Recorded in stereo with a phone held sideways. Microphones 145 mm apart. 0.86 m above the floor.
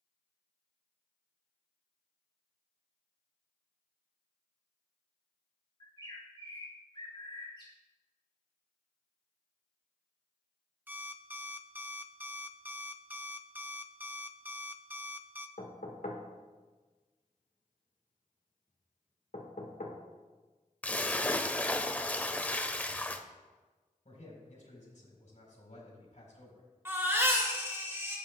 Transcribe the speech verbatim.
For him, yesterday's incident was not so lightly to be passed over.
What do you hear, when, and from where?
5.8 s a bird: 35° left (ahead or behind), 2.5 m
10.9 s an alarm clock: 15° right (ahead or behind), 0.6 m
15.6 s knocking: 70° left (ahead or behind), 1.9 m
20.8 s a splash: 10° left (ahead or behind), 0.7 m
24.1 s a man speaking: 55° left (ahead or behind), 4.5 m
26.9 s a baby crying: 20° right (ahead or behind), 2.5 m